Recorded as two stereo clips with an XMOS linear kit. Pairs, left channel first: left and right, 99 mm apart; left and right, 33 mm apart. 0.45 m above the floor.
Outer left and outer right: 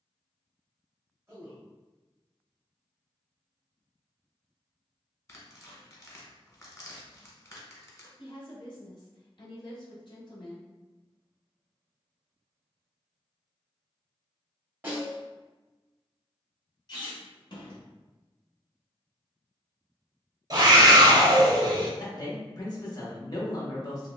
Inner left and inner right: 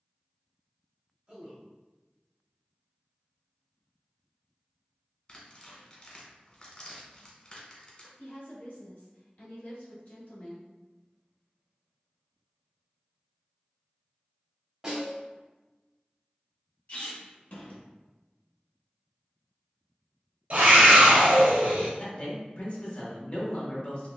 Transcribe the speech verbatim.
He has a business, and he lives with gentlemen. That day, Prince Vasily no longer boasted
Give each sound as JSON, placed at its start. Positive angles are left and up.
{"t": 1.3, "sound": "a man speaking", "side_deg": -25, "distance_m": 1.8}
{"t": 5.3, "sound": "tearing paper", "side_deg": 30, "distance_m": 0.9}
{"t": 8.2, "sound": "a woman speaking", "side_deg": 55, "distance_m": 1.4}
{"t": 14.8, "sound": "a snare drum", "side_deg": -20, "distance_m": 1.8}
{"t": 16.9, "sound": "a squeak", "side_deg": 50, "distance_m": 1.1}
{"t": 20.5, "sound": "a scream", "side_deg": -40, "distance_m": 0.9}
{"t": 22.0, "sound": "a man speaking", "side_deg": 40, "distance_m": 1.0}